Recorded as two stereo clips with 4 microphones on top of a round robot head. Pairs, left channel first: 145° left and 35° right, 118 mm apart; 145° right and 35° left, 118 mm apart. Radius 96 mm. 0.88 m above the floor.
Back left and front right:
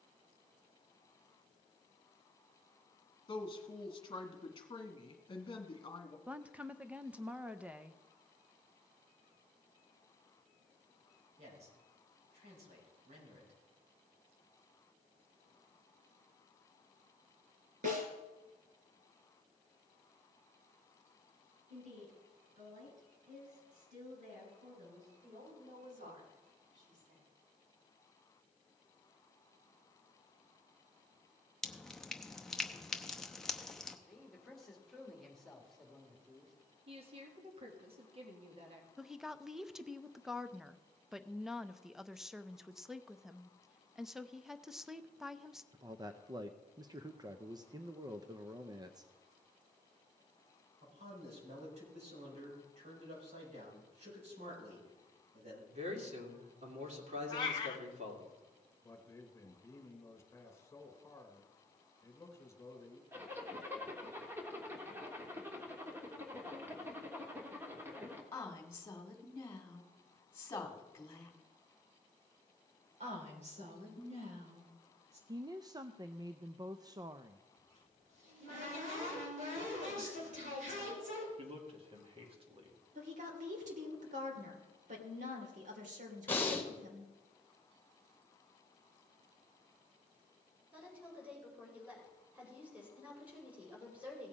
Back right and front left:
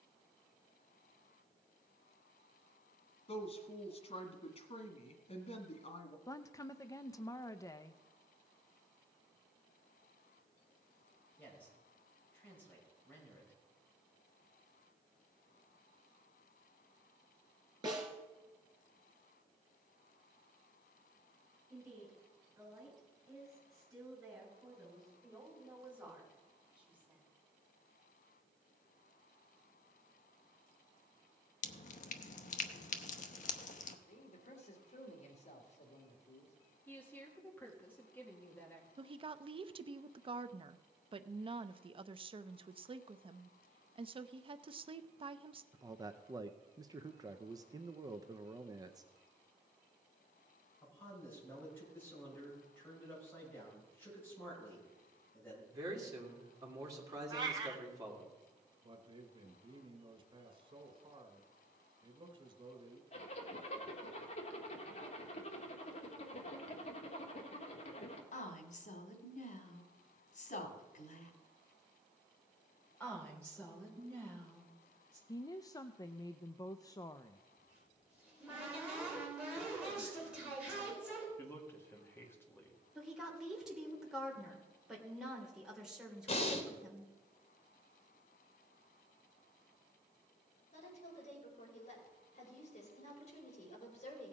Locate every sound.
3.3 s a woman speaking: 165° right, 1.6 m
6.3 s a woman speaking: 110° right, 0.6 m
11.4 s a man speaking: 65° right, 5 m
17.8 s a snare drum: 25° right, 5 m
21.7 s a woman speaking: 30° right, 7 m
25.2 s a woman speaking: 40° right, 6 m
31.6 s dripping: 130° right, 0.8 m
34.1 s a man speaking: 130° right, 2.5 m
36.9 s a woman speaking: 70° right, 1.7 m
39.0 s a woman speaking: 45° left, 0.7 m
45.7 s a man speaking: 5° right, 0.7 m
50.8 s a man speaking: 70° right, 6 m
55.7 s a man speaking: 25° right, 3 m
57.3 s a cat meowing: 90° left, 0.6 m
58.8 s a man speaking: 80° left, 1.8 m
63.1 s a zipper: 110° right, 1.4 m
68.3 s a woman speaking: 150° right, 2 m
73.0 s a woman speaking: 65° right, 4 m
75.3 s a woman speaking: 90° right, 0.5 m
77.6 s a cupboard door: 45° right, 4.5 m
81.4 s a man speaking: 70° right, 2 m
83.0 s a woman speaking: 50° right, 2.5 m
86.3 s breathing: 145° right, 1.7 m
90.7 s a woman speaking: 115° right, 4.5 m